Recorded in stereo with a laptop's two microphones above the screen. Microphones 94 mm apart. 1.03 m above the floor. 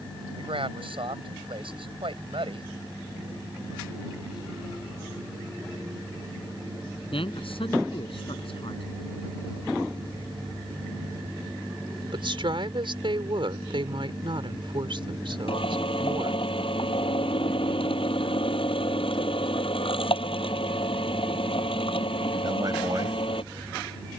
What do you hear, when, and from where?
0.4 s a man speaking: 70° right (ahead or behind)
7.1 s a man speaking: 70° left (ahead or behind)
12.1 s a woman speaking: 60° right (ahead or behind)
15.5 s a drill: 70° left (ahead or behind)
22.4 s a man speaking: 40° right (ahead or behind)